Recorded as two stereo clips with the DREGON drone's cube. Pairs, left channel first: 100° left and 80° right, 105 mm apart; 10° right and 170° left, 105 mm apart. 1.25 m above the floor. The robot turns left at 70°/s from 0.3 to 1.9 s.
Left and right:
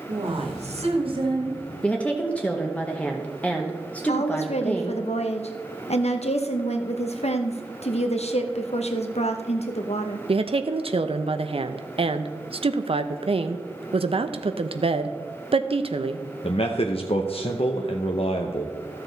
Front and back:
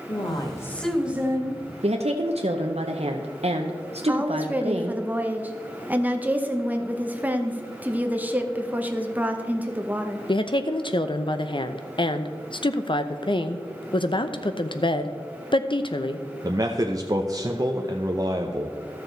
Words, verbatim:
Why, Susan! We had taken the children by the hand, and, stupefied all was ready pain, for the voyage, and now Jason went with his friends to view the ship before she was brought into the water. We had taken the children by the hand, and, stupefied with pain, was about to put them to bed, but Dieterle. The method is both simple and reliable.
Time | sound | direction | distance
0.1 | a woman speaking | 55° right | 1.7 m
1.8 | a woman speaking | straight behind | 0.8 m
4.1 | a woman speaking | 95° left | 0.9 m
10.3 | a woman speaking | 50° right | 0.7 m
16.4 | a man speaking | 120° left | 0.6 m